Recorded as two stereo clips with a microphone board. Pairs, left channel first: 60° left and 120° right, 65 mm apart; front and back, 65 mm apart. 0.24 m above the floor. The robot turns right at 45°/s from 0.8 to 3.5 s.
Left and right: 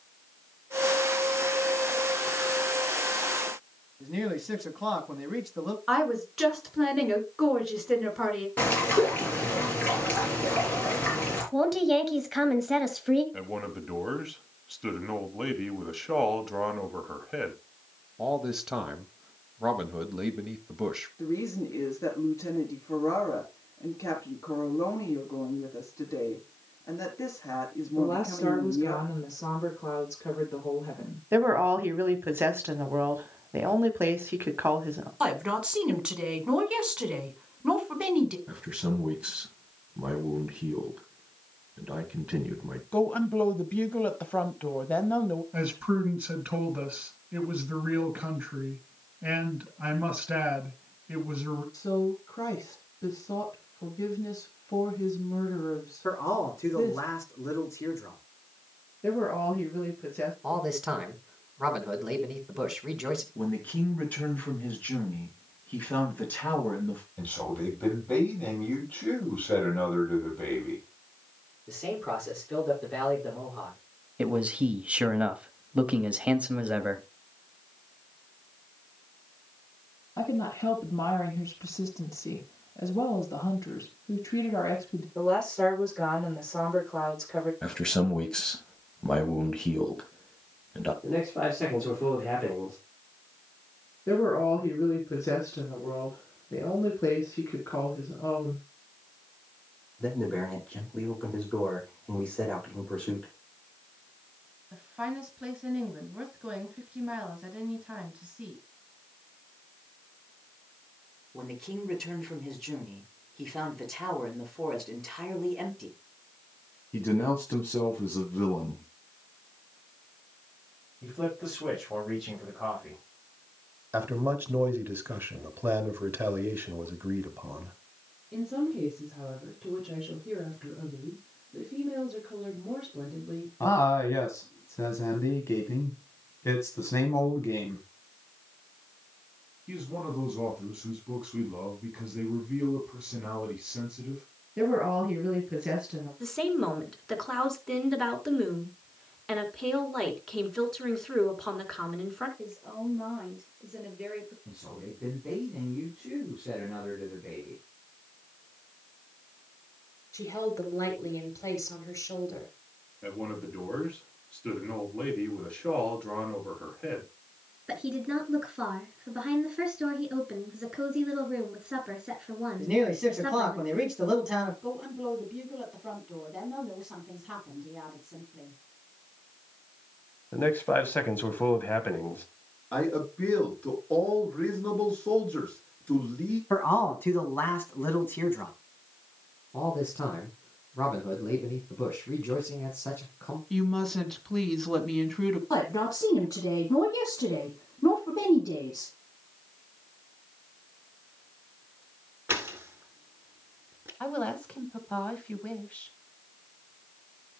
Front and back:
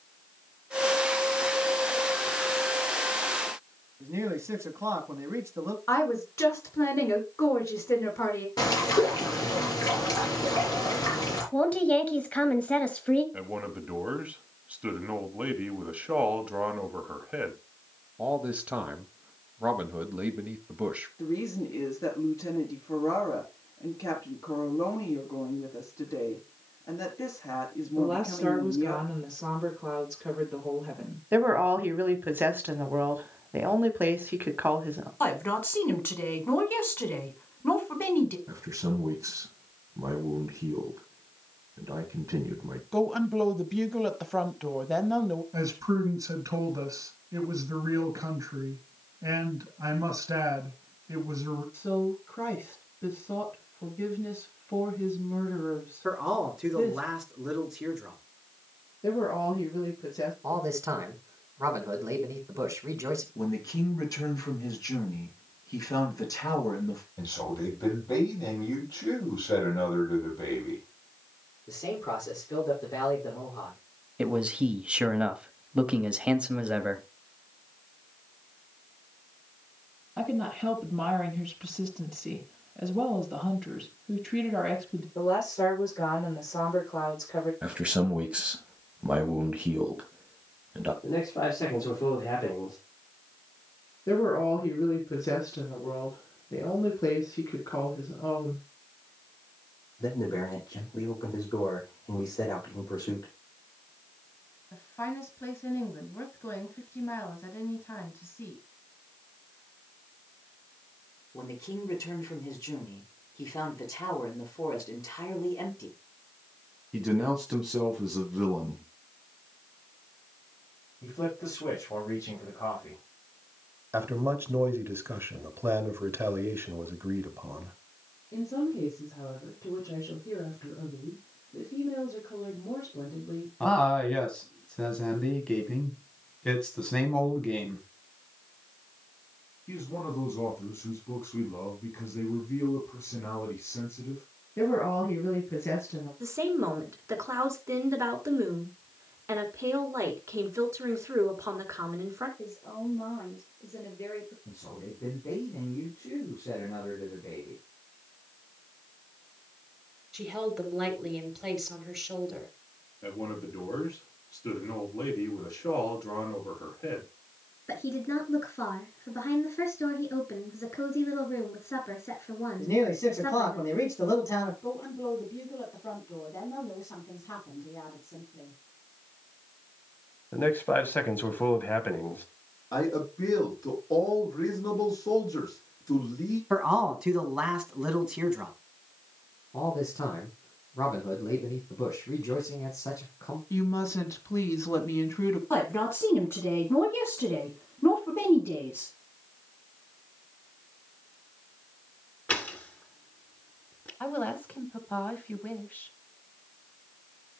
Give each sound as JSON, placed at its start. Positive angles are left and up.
{"t": 4.0, "sound": "a man speaking", "azimuth_deg": 155, "distance_m": 1.5}
{"t": 5.9, "sound": "a woman speaking", "azimuth_deg": -35, "distance_m": 3.5}
{"t": 8.6, "sound": "a bird", "azimuth_deg": -5, "distance_m": 5.0}
{"t": 11.5, "sound": "a woman speaking", "azimuth_deg": -40, "distance_m": 1.4}
{"t": 13.3, "sound": "a man speaking", "azimuth_deg": 160, "distance_m": 1.5}
{"t": 18.2, "sound": "a man speaking", "azimuth_deg": 175, "distance_m": 1.0}
{"t": 21.2, "sound": "a woman speaking", "azimuth_deg": 30, "distance_m": 4.5}
{"t": 28.0, "sound": "a woman speaking", "azimuth_deg": 95, "distance_m": 3.5}
{"t": 31.3, "sound": "a woman speaking", "azimuth_deg": -140, "distance_m": 1.2}
{"t": 35.2, "sound": "a woman speaking", "azimuth_deg": -45, "distance_m": 2.5}
{"t": 38.5, "sound": "a man speaking", "azimuth_deg": 175, "distance_m": 2.5}
{"t": 42.9, "sound": "a woman speaking", "azimuth_deg": 90, "distance_m": 1.3}
{"t": 45.5, "sound": "a man speaking", "azimuth_deg": 170, "distance_m": 2.5}
{"t": 51.7, "sound": "a woman speaking", "azimuth_deg": 50, "distance_m": 4.0}
{"t": 56.0, "sound": "a man speaking", "azimuth_deg": 100, "distance_m": 3.5}
{"t": 59.0, "sound": "a woman speaking", "azimuth_deg": 0, "distance_m": 4.0}
{"t": 60.4, "sound": "a man speaking", "azimuth_deg": 160, "distance_m": 2.5}
{"t": 63.4, "sound": "a man speaking", "azimuth_deg": 0, "distance_m": 3.5}
{"t": 67.2, "sound": "a man speaking", "azimuth_deg": -5, "distance_m": 9.0}
{"t": 71.7, "sound": "a man speaking", "azimuth_deg": -20, "distance_m": 8.0}
{"t": 74.2, "sound": "a man speaking", "azimuth_deg": -140, "distance_m": 1.0}
{"t": 80.2, "sound": "a woman speaking", "azimuth_deg": 80, "distance_m": 4.5}
{"t": 85.2, "sound": "a woman speaking", "azimuth_deg": -20, "distance_m": 9.5}
{"t": 87.6, "sound": "a man speaking", "azimuth_deg": 130, "distance_m": 1.5}
{"t": 91.0, "sound": "a man speaking", "azimuth_deg": -20, "distance_m": 6.0}
{"t": 94.1, "sound": "a woman speaking", "azimuth_deg": 10, "distance_m": 4.5}
{"t": 100.0, "sound": "a man speaking", "azimuth_deg": -15, "distance_m": 9.0}
{"t": 104.7, "sound": "a woman speaking", "azimuth_deg": -45, "distance_m": 3.5}
{"t": 111.3, "sound": "a man speaking", "azimuth_deg": -25, "distance_m": 4.0}
{"t": 116.9, "sound": "a man speaking", "azimuth_deg": 100, "distance_m": 1.7}
{"t": 121.0, "sound": "a man speaking", "azimuth_deg": -30, "distance_m": 8.5}
{"t": 123.9, "sound": "a man speaking", "azimuth_deg": -160, "distance_m": 1.5}
{"t": 128.3, "sound": "a woman speaking", "azimuth_deg": -35, "distance_m": 9.0}
{"t": 133.6, "sound": "a man speaking", "azimuth_deg": 75, "distance_m": 1.9}
{"t": 139.7, "sound": "a man speaking", "azimuth_deg": -35, "distance_m": 5.0}
{"t": 144.6, "sound": "a woman speaking", "azimuth_deg": -45, "distance_m": 3.5}
{"t": 146.2, "sound": "a woman speaking", "azimuth_deg": 145, "distance_m": 3.0}
{"t": 152.4, "sound": "a woman speaking", "azimuth_deg": -40, "distance_m": 6.5}
{"t": 154.4, "sound": "a man speaking", "azimuth_deg": -35, "distance_m": 6.0}
{"t": 160.1, "sound": "a woman speaking", "azimuth_deg": 95, "distance_m": 5.0}
{"t": 163.0, "sound": "a man speaking", "azimuth_deg": -10, "distance_m": 5.0}
{"t": 167.7, "sound": "a woman speaking", "azimuth_deg": -40, "distance_m": 5.0}
{"t": 172.6, "sound": "a man speaking", "azimuth_deg": -35, "distance_m": 6.5}
{"t": 174.6, "sound": "a woman speaking", "azimuth_deg": -35, "distance_m": 6.0}
{"t": 180.3, "sound": "a man speaking", "azimuth_deg": 30, "distance_m": 1.5}
{"t": 182.7, "sound": "a man speaking", "azimuth_deg": -5, "distance_m": 4.5}
{"t": 186.5, "sound": "a man speaking", "azimuth_deg": 110, "distance_m": 2.5}
{"t": 189.5, "sound": "a man speaking", "azimuth_deg": 10, "distance_m": 1.9}
{"t": 193.5, "sound": "a woman speaking", "azimuth_deg": -25, "distance_m": 1.9}
{"t": 195.5, "sound": "a woman speaking", "azimuth_deg": 45, "distance_m": 3.0}
{"t": 202.3, "sound": "a pop", "azimuth_deg": -65, "distance_m": 1.3}
{"t": 204.0, "sound": "a woman speaking", "azimuth_deg": 20, "distance_m": 1.7}